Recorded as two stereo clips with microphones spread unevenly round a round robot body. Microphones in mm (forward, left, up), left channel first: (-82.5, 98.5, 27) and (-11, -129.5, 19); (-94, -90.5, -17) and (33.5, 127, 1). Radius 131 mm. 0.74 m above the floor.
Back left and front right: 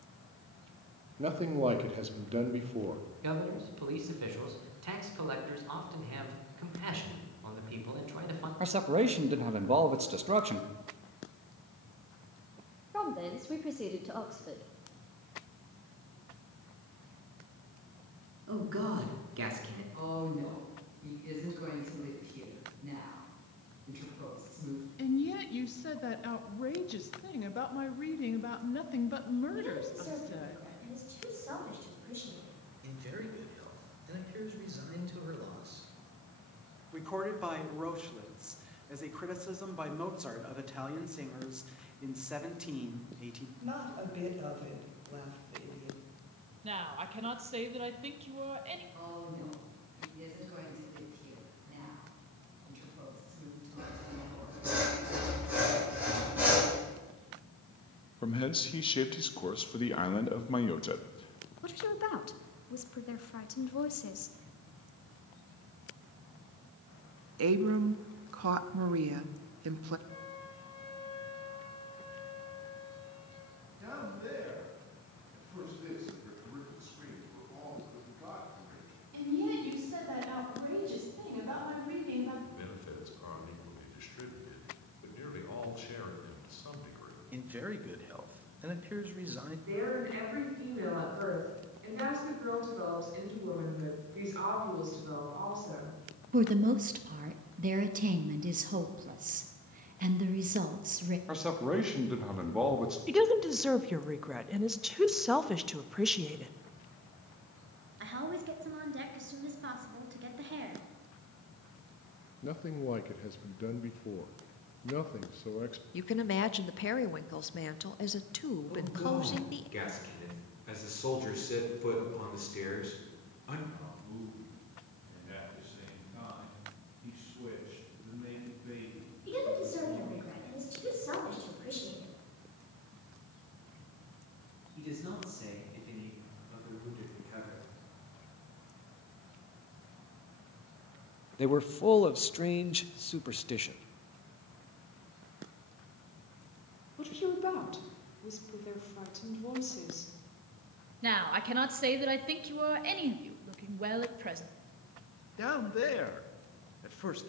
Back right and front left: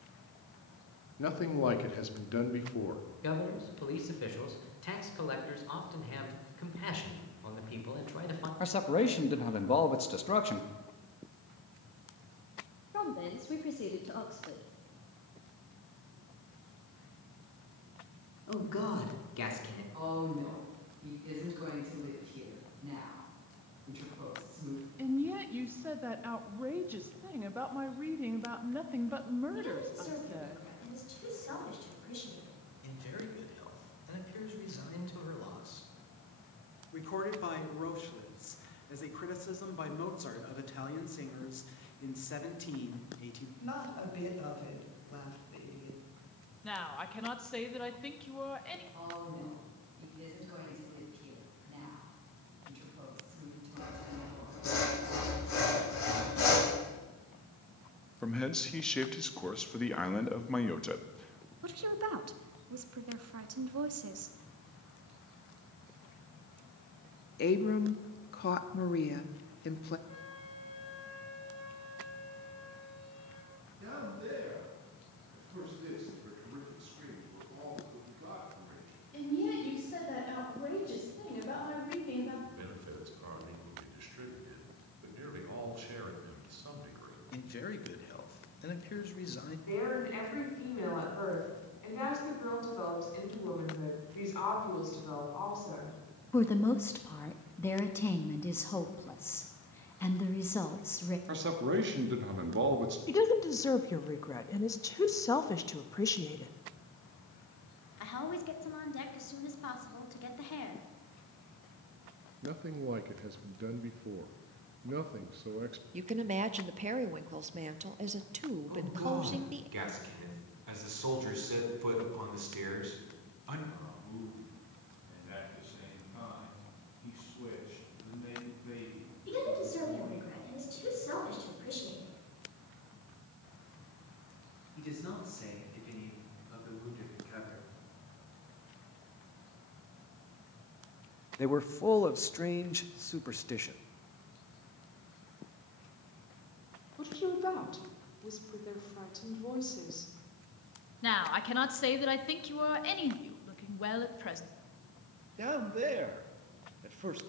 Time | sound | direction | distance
1.2 | a man speaking | 135° right | 1.5 m
3.2 | a man speaking | 80° right | 2.5 m
8.6 | a man speaking | 95° right | 1.0 m
12.9 | a woman speaking | 160° right | 1.1 m
18.5 | a man speaking | 95° right | 1.8 m
19.9 | a woman speaking | 10° right | 6 m
25.0 | a woman speaking | 145° left | 1.0 m
29.6 | a woman speaking | 155° right | 5.5 m
32.8 | a man speaking | 120° right | 2.5 m
36.9 | a man speaking | 160° right | 1.8 m
43.6 | a woman speaking | 135° right | 4 m
46.6 | a woman speaking | 40° right | 1.0 m
48.9 | a woman speaking | 10° right | 5 m
53.8 | sawing | 155° right | 8 m
58.2 | a man speaking | 160° left | 0.9 m
61.6 | a woman speaking | 85° left | 1.0 m
67.4 | a woman speaking | 70° right | 0.8 m
70.1 | a flute | 175° left | 4 m
73.8 | a man speaking | 10° left | 6.5 m
79.1 | a woman speaking | 55° right | 3.5 m
82.4 | a man speaking | 85° left | 3 m
87.3 | a man speaking | 150° right | 1.3 m
89.7 | a woman speaking | 115° right | 5.5 m
96.3 | a woman speaking | 50° right | 0.9 m
101.3 | a man speaking | 15° left | 1.2 m
103.1 | a woman speaking | 155° right | 0.7 m
108.0 | a woman speaking | 105° right | 2 m
112.4 | a man speaking | 80° left | 0.6 m
115.9 | a woman speaking | 120° left | 0.7 m
118.7 | a man speaking | 50° left | 3 m
123.7 | a man speaking | 130° right | 5 m
129.3 | a woman speaking | 170° right | 9 m
134.8 | a man speaking | 140° right | 8.5 m
141.4 | a man speaking | 170° left | 0.6 m
147.0 | a woman speaking | 170° left | 2.5 m
151.0 | a woman speaking | 110° right | 1.0 m
155.4 | a man speaking | 120° left | 0.9 m